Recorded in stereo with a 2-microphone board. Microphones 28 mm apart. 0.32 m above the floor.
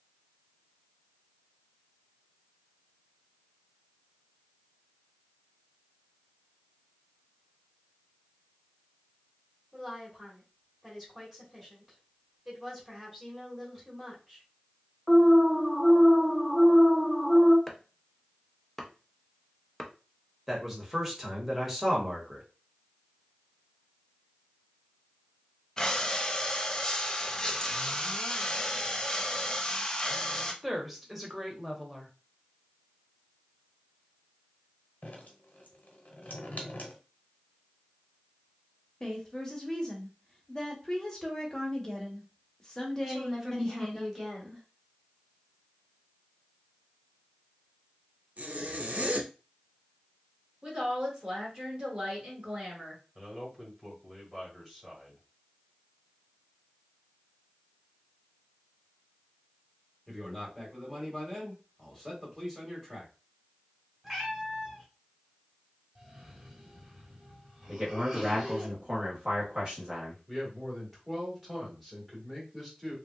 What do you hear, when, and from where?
9.7 s a woman speaking: 15° right (ahead or behind), 1.7 m
15.1 s an alarm: 10° left (ahead or behind), 0.8 m
17.7 s chopping: 10° left (ahead or behind), 0.6 m
20.5 s a man speaking: 10° right (ahead or behind), 1.0 m
25.8 s breathing: 25° left (ahead or behind), 0.5 m
30.6 s a woman speaking: 5° right (ahead or behind), 0.9 m
35.0 s dripping: 60° left (ahead or behind), 1.0 m
39.0 s a woman speaking: 20° left (ahead or behind), 1.0 m
43.0 s a woman speaking: 10° right (ahead or behind), 1.5 m
48.4 s a zipper: 60° right (ahead or behind), 0.7 m
50.6 s a woman speaking: 30° right (ahead or behind), 1.8 m
53.1 s a man speaking: 5° right (ahead or behind), 2 m
60.1 s a man speaking: 10° right (ahead or behind), 1.6 m
64.0 s a cat meowing: 5° right (ahead or behind), 1.6 m
66.0 s a cough: 15° right (ahead or behind), 1.7 m
67.7 s a man speaking: 25° right (ahead or behind), 1.3 m
70.3 s a man speaking: 10° right (ahead or behind), 1.8 m